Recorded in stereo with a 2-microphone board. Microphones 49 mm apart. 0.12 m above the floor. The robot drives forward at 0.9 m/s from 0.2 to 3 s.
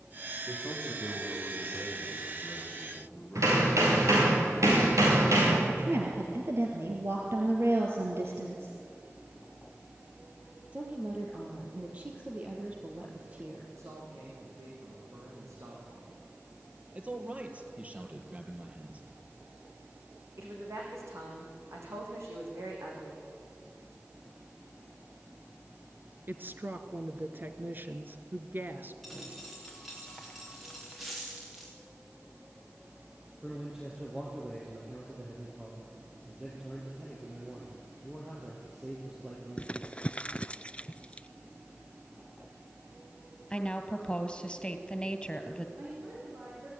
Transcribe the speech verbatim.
Fechou, porque o o prédio, né, o o restaurante é bem grande. Yeah, and evidently walked on the rail some distance. Silky muttered on, and the cheeks of the others were wet with tears. Stop yanking paper. We're gonna stop talking. It's all right, he shouted, grabbing my hands. It was about this time I told her she was very ugly. It struck one of the technicians, who gasped. Colonel Winchester walked away to the north of the heavy car, and Vic turned to Penny and warned, "You will have her. Save your slight on." I now propose to state the nature of the...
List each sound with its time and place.
0.5 s a man speaking: centre (ahead or behind), 5.5 m
3.4 s hammering: 85° right, 8.5 m
5.7 s a woman speaking: 55° right (ahead or behind), 3 m
10.7 s a woman speaking: 30° right (ahead or behind), 3 m
13.7 s a man speaking: 75° right (ahead or behind), 7.5 m
16.9 s a man speaking: 25° right (ahead or behind), 3 m
20.4 s a woman speaking: 65° right (ahead or behind), 8.5 m
26.3 s a woman speaking: 40° right (ahead or behind), 1.8 m
29.0 s a dropped coin: centre (ahead or behind), 5.5 m
33.4 s a man speaking: 10° right (ahead or behind), 4 m
39.6 s crumpling: 25° left (ahead or behind), 0.6 m
43.5 s a woman speaking: 20° left (ahead or behind), 2.5 m
45.8 s a woman speaking: 55° right (ahead or behind), 8.5 m